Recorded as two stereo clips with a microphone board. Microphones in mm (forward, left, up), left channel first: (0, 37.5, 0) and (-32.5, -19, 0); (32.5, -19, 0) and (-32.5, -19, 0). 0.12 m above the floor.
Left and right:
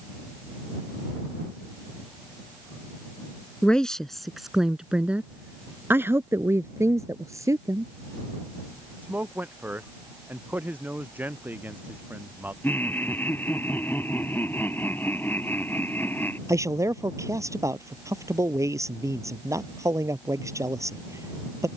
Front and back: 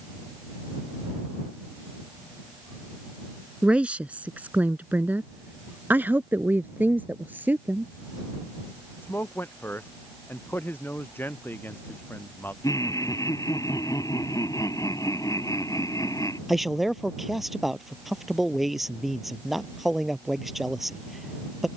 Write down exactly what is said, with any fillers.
"Gracious!" exclaimed Brenda. "I hope that we have things that will suit them." Smoke went first and put his nose gently against his friend's mouth. "I shall therefore cast about for comfortable ways and means of not calling up Wegg's jealousy. But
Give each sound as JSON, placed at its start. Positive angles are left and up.
{"t": 3.6, "sound": "a woman speaking", "azimuth_deg": 125}
{"t": 9.0, "sound": "a man speaking", "azimuth_deg": -55}
{"t": 12.6, "sound": "laughter", "azimuth_deg": 5}
{"t": 16.5, "sound": "a man speaking", "azimuth_deg": -90}